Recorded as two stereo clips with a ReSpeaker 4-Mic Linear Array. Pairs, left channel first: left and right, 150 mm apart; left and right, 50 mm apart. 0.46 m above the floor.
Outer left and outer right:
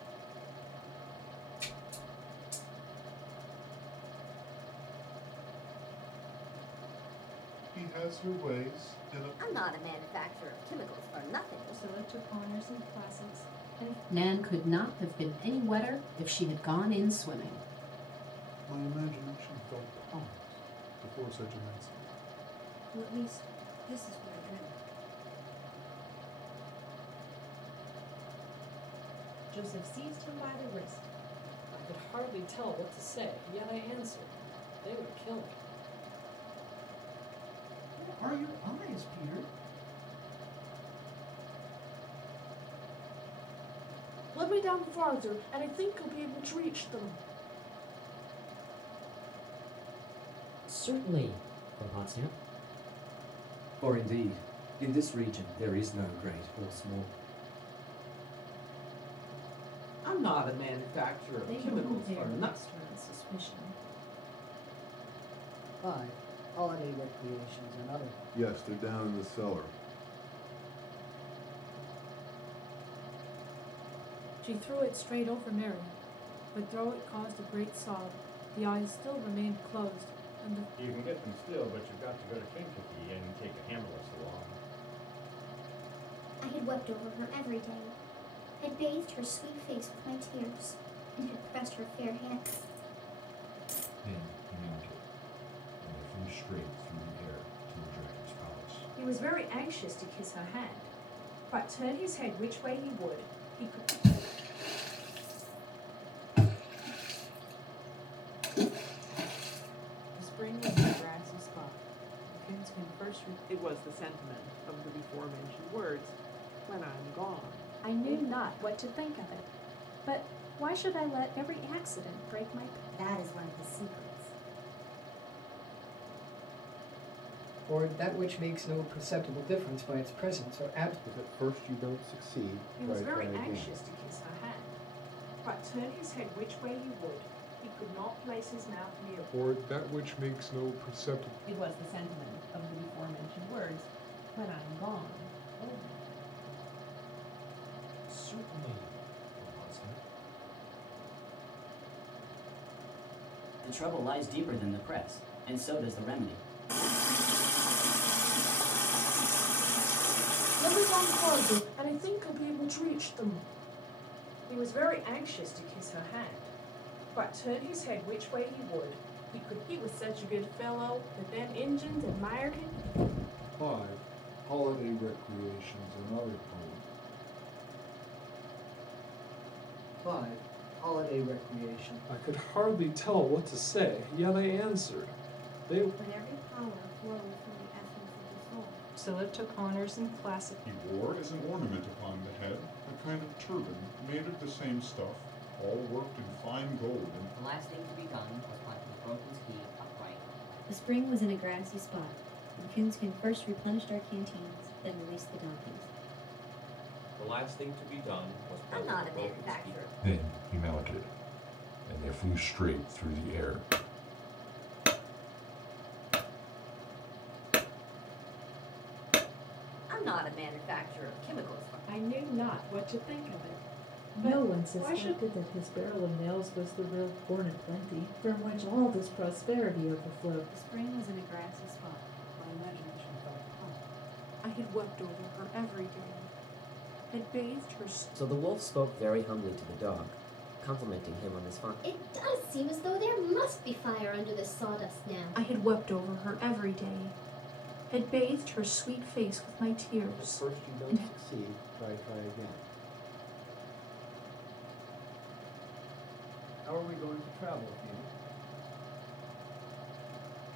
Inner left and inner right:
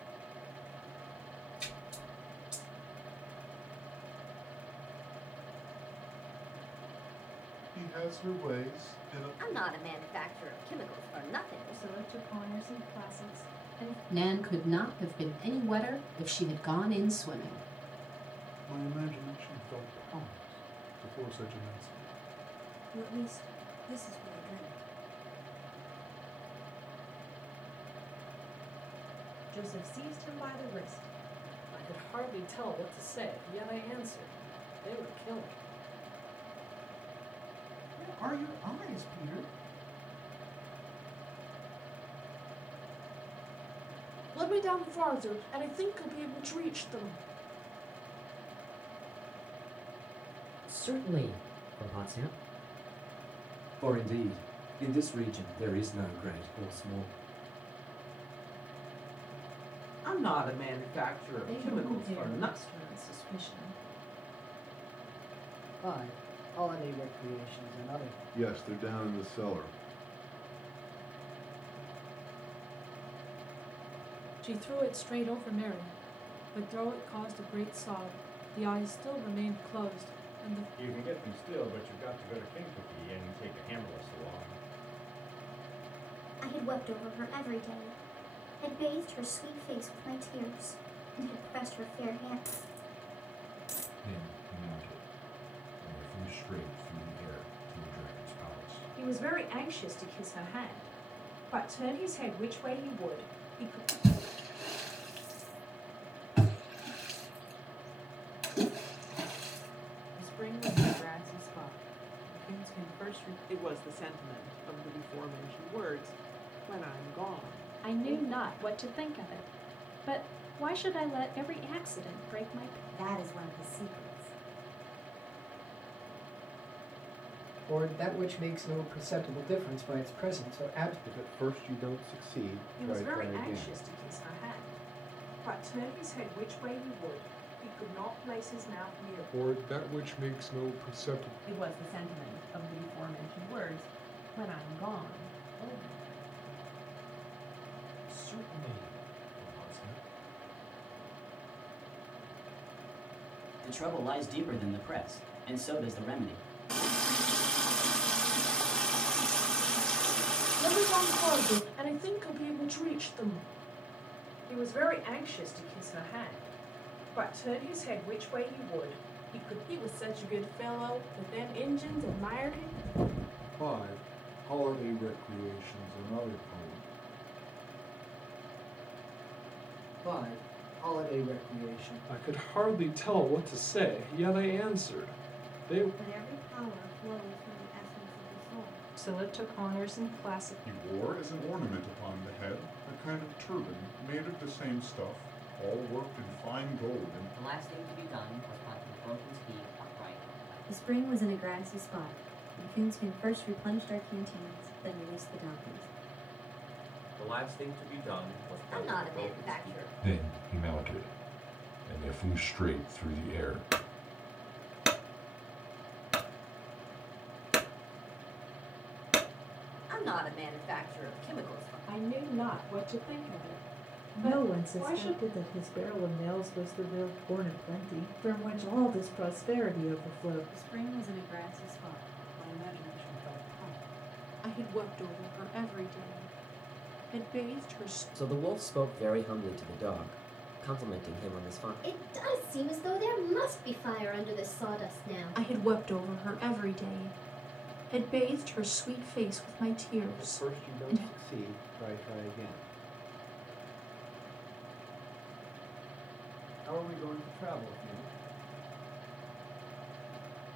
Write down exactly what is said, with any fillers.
He has her ways. I'm not a manufacturer of chemicals for nothing. So electropolymers and plastics. Nan could not have been any wetter if she had gone in swimming. My imagination felt powerless before such immensity. Well, at least this is what I dreamed. Joseph seized him by the wrist. I could hardly tell what to say, yet I answered. They were killing. What are your eyes, Peter? Let me down farther, and I think I'll be able to reach them. Certainly, Prohatia. For indeed, in this region there is no great or small. I'm not a manufacturer of chemicals for nuts. Suspicion. Fine. Holiday recreations and other. Yes, they're down in the cellar. She threw it straight over Mary, but though it caused a great sob, the eyes still remained closed, and the... You can get them still, but you've got to go to Kankakee and take a hammerless along. I had wept over her every day, had bathed her sweet face with my tears, and had pressed her fair hand. Then he mounted, and they flew straight through the air to the dragon's palace. He was very anxious to kiss her hand, but turn his head which way he would, he could... It was the sentiment of the before-mentioned words, when I'm gone. I knew not what to think of it, but why should I let every accident break my... That is one of the secrets. Or that which makes no perceptible difference by its presence or absence. If at first you don't succeed, he was very anxious to kiss her hand, but turn his head which way he would, he could not place his mouth near it. Or that which makes no perceptible... It was the sentiment of the before-mentioned words, when I'm gone. Oh. Certainly, the trouble lies deeper than the press, and so does the remedy. Let me down farther, and I think I'll be able to reach them. He was very anxious to kiss her hand, but turn his head which way he would, he could. He was such a good fellow that them Injuns admired him. Five, holiday recreations and other poems. Five, holiday recreation. I could hardly tell what to say, yet I answered. They. But every power flows from the essence of the soul. Scylla took honors in classic. He wore as an ornament upon the head a kind of turban made of the same stuff, all worked in fine gold. And the last thing to be done was cut the broken ski upright. The spring was in a grassy spot, and Coonskin first replenished our canteens, then released the donkeys. The last thing to be done was cut I'm not a manufacturer. Then he mounted, and they flew straight through the air. I'm not a manufacturer of chemicals. I knew not what to think of it. But no one suspected that his barrel of nails was the real corn of plenty, from which all this prosperity overflowed. The spring was in a grassy spot. My imagination felt calm. I had wept over her every day, had bathed her. So the wolf spoke very humbly to the dog, complimenting him on his fun. It does seem as though there must be fire under this sawdust now. I had wept over her every day, had bathed her sweet face with my tears. At first you don't succeed, try, try again. How are we going to travel, Phoenix?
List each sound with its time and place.
1.6 s a splash: 15° right (ahead or behind), 2.5 m
7.7 s a man speaking: 30° right (ahead or behind), 3 m
9.4 s a woman speaking: 20° left (ahead or behind), 0.8 m
11.7 s a woman speaking: 35° left (ahead or behind), 1.7 m
14.1 s a woman speaking: 10° left (ahead or behind), 2.5 m
18.7 s a man speaking: 25° right (ahead or behind), 1.2 m
22.9 s a woman speaking: 55° right (ahead or behind), 2.5 m
29.5 s a woman speaking: 55° left (ahead or behind), 2 m
31.7 s a man speaking: 40° left (ahead or behind), 1.4 m
38.0 s a man speaking: 60° right (ahead or behind), 3 m
44.4 s a woman speaking: 10° left (ahead or behind), 1.2 m
50.7 s a man speaking: 35° right (ahead or behind), 0.9 m
53.8 s a man speaking: 25° right (ahead or behind), 3 m
60.0 s a woman speaking: 30° left (ahead or behind), 1.6 m
61.5 s a woman speaking: 15° right (ahead or behind), 1.9 m
65.8 s a man speaking: 30° left (ahead or behind), 1.2 m
68.3 s a man speaking: 20° left (ahead or behind), 0.9 m
74.4 s a woman speaking: 10° left (ahead or behind), 0.9 m
80.8 s a man speaking: 15° left (ahead or behind), 1.4 m
86.4 s a woman speaking: 55° left (ahead or behind), 1.9 m
92.5 s a dropped coin: 80° left, 1.3 m
94.0 s a man speaking: 50° left (ahead or behind), 1.8 m
99.0 s a man speaking: 15° right (ahead or behind), 3.5 m
103.9 s a splash: 5° right (ahead or behind), 2.5 m
110.2 s a woman speaking: 25° left (ahead or behind), 1.0 m
113.5 s a woman speaking: 10° left (ahead or behind), 0.8 m
117.8 s a woman speaking: 20° left (ahead or behind), 0.8 m
122.9 s a woman speaking: 15° right (ahead or behind), 3.5 m
127.7 s a man speaking: 15° right (ahead or behind), 2.5 m
131.1 s a man speaking: 25° right (ahead or behind), 0.9 m
132.8 s a man speaking: 25° right (ahead or behind), 3 m
139.3 s a man speaking: 5° right (ahead or behind), 0.8 m
141.5 s a woman speaking: 25° left (ahead or behind), 2 m
148.1 s a man speaking: 40° left (ahead or behind), 2 m
153.6 s a man speaking: 15° left (ahead or behind), 1.6 m
156.7 s a running tap: 15° left (ahead or behind), 0.6 m
160.6 s a woman speaking: 20° left (ahead or behind), 1.4 m
164.5 s a man speaking: 25° left (ahead or behind), 2.5 m
169.7 s a woman speaking: 5° right (ahead or behind), 1.8 m
171.7 s breathing: 60° left (ahead or behind), 0.9 m
173.6 s a man speaking: 55° left (ahead or behind), 1.4 m
180.0 s a man speaking: 5° left (ahead or behind), 2 m
182.1 s a man speaking: 25° left (ahead or behind), 1.0 m
186.0 s a woman speaking: 15° right (ahead or behind), 1.3 m
189.0 s a woman speaking: centre (ahead or behind), 1.5 m
190.6 s a man speaking: 45° left (ahead or behind), 1.9 m
197.4 s a man speaking: 25° right (ahead or behind), 3.5 m
200.7 s a woman speaking: 50° right (ahead or behind), 1.7 m
207.2 s a man speaking: 45° left (ahead or behind), 1.9 m
208.7 s a woman speaking: 15° left (ahead or behind), 1.7 m
210.0 s a man speaking: 20° left (ahead or behind), 1.4 m
213.7 s a clunk: 10° right (ahead or behind), 1.1 m
219.9 s a woman speaking: 5° left (ahead or behind), 2 m
221.9 s a woman speaking: 55° right (ahead or behind), 1.8 m
224.2 s a woman speaking: 35° left (ahead or behind), 1.1 m
230.5 s a woman speaking: 15° right (ahead or behind), 3.5 m
232.3 s a man speaking: 30° right (ahead or behind), 2 m
234.4 s a woman speaking: 15° left (ahead or behind), 0.8 m
238.2 s a man speaking: 5° right (ahead or behind), 0.9 m
241.8 s a woman speaking: 30° left (ahead or behind), 2 m
245.3 s a woman speaking: 10° left (ahead or behind), 1.3 m
250.1 s a man speaking: 30° left (ahead or behind), 0.9 m
256.6 s a man speaking: centre (ahead or behind), 2.0 m